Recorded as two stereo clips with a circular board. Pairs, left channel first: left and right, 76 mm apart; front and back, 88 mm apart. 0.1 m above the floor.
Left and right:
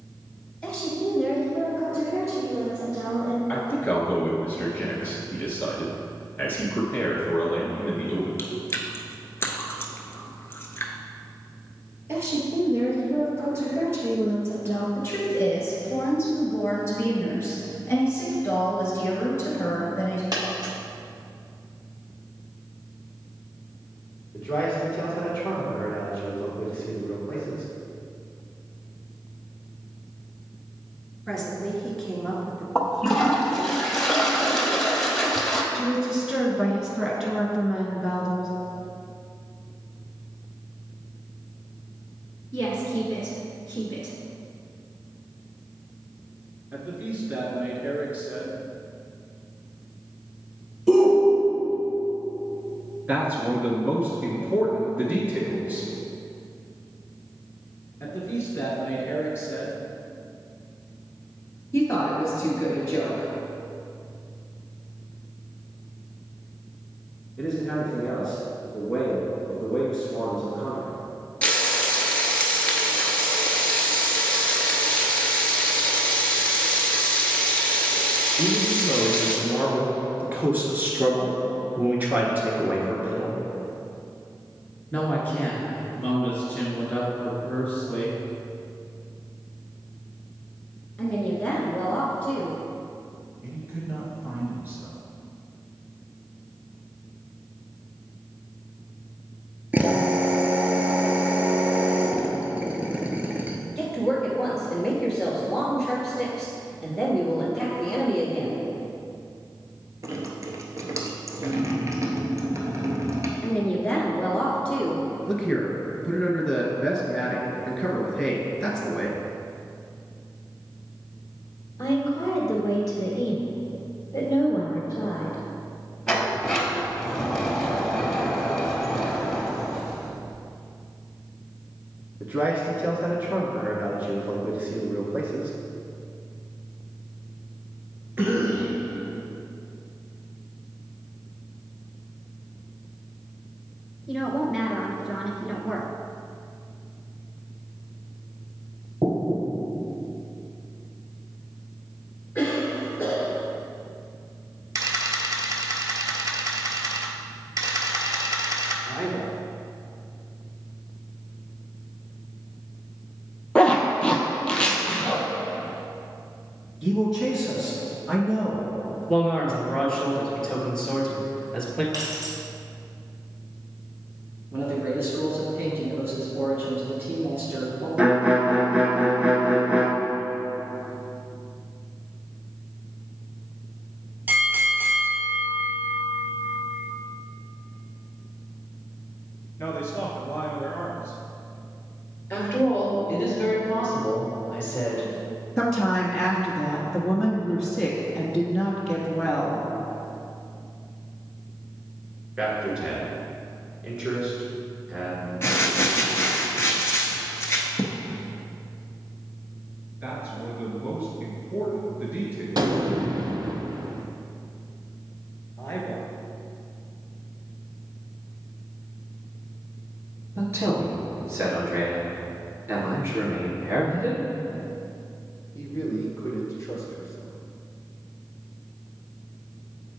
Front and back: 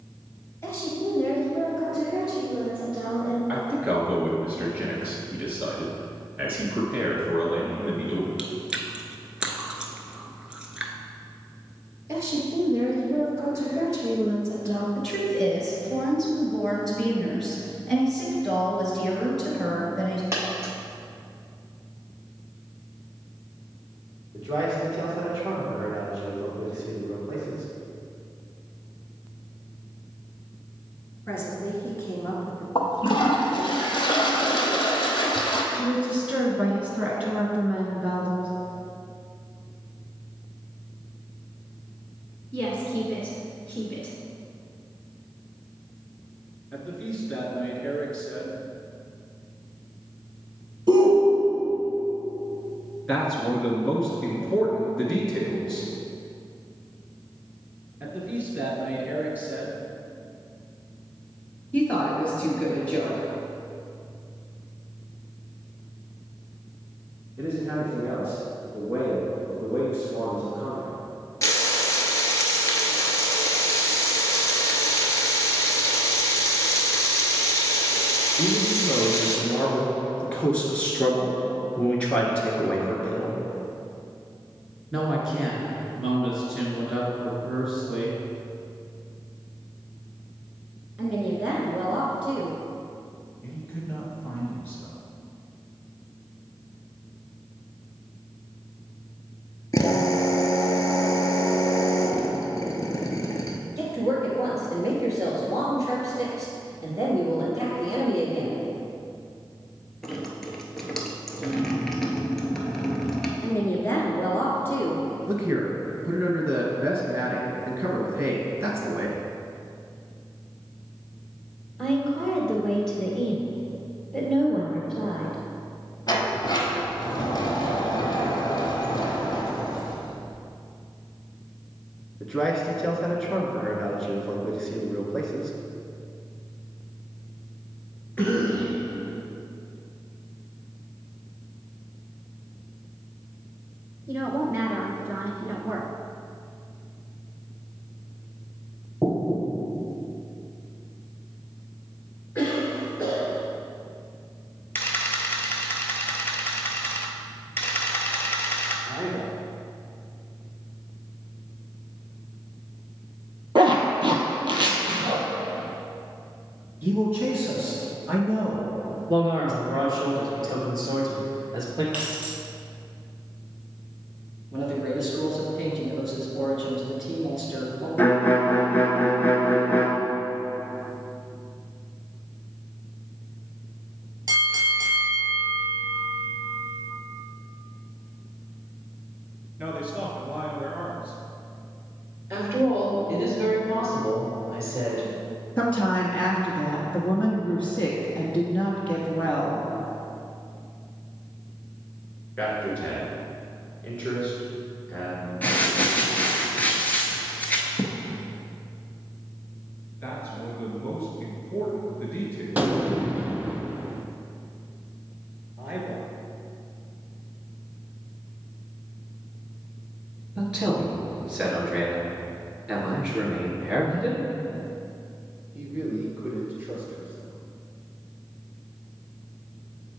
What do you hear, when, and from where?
0.6 s a woman speaking: 30° left, 2.0 m; by 3.4 s 115° right, 3.5 m
3.5 s a man speaking: 130° left, 1.4 m
8.4 s chewing: 105° left, 0.6 m
12.1 s a woman speaking: 135° right, 1.8 m
14.9 s a woman speaking: 85° left, 1.7 m
20.3 s a dropped coin: 120° right, 1.9 m
24.3 s a man speaking: 150° left, 1.8 m
31.3 s a woman speaking: 10° left, 1.2 m
32.8 s a toilet flushing: 10° left, 1.1 m
35.7 s a woman speaking: 150° right, 1.1 m
42.5 s a woman speaking: 50° left, 1.6 m
46.7 s a man speaking: 65° right, 1.3 m
50.9 s a shout: 175° right, 1.8 m
53.1 s a man speaking: 75° right, 1.1 m
58.0 s a man speaking: 120° left, 1.4 m
61.7 s a woman speaking: 65° left, 1.7 m
67.4 s a man speaking: 170° left, 1.6 m
71.4 s frying: 30° left, 0.9 m
78.4 s a man speaking: 60° right, 1.2 m
84.9 s a man speaking: 105° left, 1.5 m
91.0 s a woman speaking: 125° left, 1.3 m
93.4 s a man speaking: 55° right, 1.8 m
99.7 s a drill: 30° right, 0.7 m
103.8 s a woman speaking: 170° left, 2.0 m
110.0 s dripping: 85° right, 0.8 m
113.4 s a woman speaking: 30° left, 1.2 m
115.3 s a man speaking: 165° left, 1.3 m
121.8 s a woman speaking: 85° left, 1.4 m
126.1 s a sliding door: 10° left, 1.3 m
132.2 s a man speaking: 80° right, 1.2 m
138.2 s a cough: 55° right, 1.6 m
144.1 s a woman speaking: 170° right, 1.2 m
149.0 s knocking: 90° right, 2.0 m
152.3 s a cough: 45° left, 2 m
154.8 s a camera shutter: 60° right, 0.6 m
158.8 s a man speaking: 175° left, 1.8 m
163.6 s a zipper: 165° left, 0.8 m
166.8 s a man speaking: 170° right, 1.8 m
169.1 s a man speaking: 170° left, 1.7 m
171.9 s keys jangling: 110° right, 1.8 m
174.5 s a man speaking: 95° right, 1.9 m
178.0 s a violin: 35° right, 0.6 m
184.3 s a bell: 150° right, 0.7 m
189.6 s a man speaking: 120° left, 1.3 m
192.3 s a woman speaking: 140° left, 2.0 m
195.6 s a woman speaking: 30° left, 1.2 m
202.4 s a man speaking: 40° right, 1.6 m
205.4 s crumpling: 60° left, 0.8 m
210.0 s a man speaking: 45° right, 1.7 m
212.6 s an explosion: 110° right, 0.5 m
215.6 s a man speaking: 120° left, 1.6 m
220.3 s a man speaking: 110° right, 1.7 m
225.6 s a man speaking: 120° left, 1.5 m